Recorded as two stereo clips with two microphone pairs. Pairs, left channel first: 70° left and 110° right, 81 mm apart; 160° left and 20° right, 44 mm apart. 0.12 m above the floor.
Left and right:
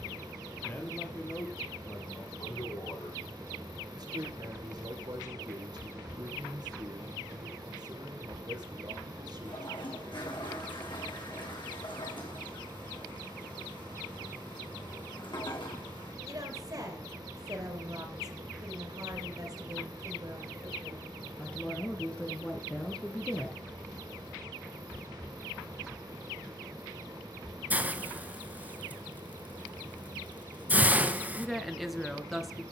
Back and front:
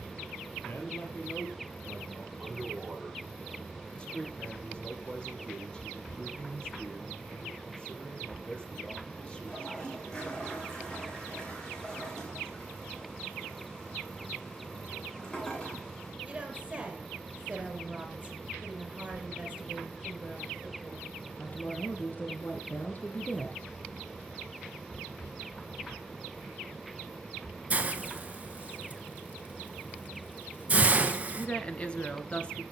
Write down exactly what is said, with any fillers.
Man like a note, like underwater. Street man was likewise engaged in improving his theory and considering how best we ought to pursue. You don't say, said Ellen Robinson, putting a hard investigating finger on the footboard. I'd learn these little white bells would be dead. Judah and Israel thus became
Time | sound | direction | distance
0.7 | a man speaking | 125° left | 2 m
2.4 | a man speaking | 80° left | 9 m
3.9 | a man speaking | 130° right | 3.5 m
9.4 | a toilet flushing | 90° left | 4 m
16.2 | a woman speaking | 90° right | 3 m
21.4 | a woman speaking | 140° left | 1.5 m
27.7 | a hiss | 55° right | 1.3 m
31.4 | a woman speaking | 160° left | 1.3 m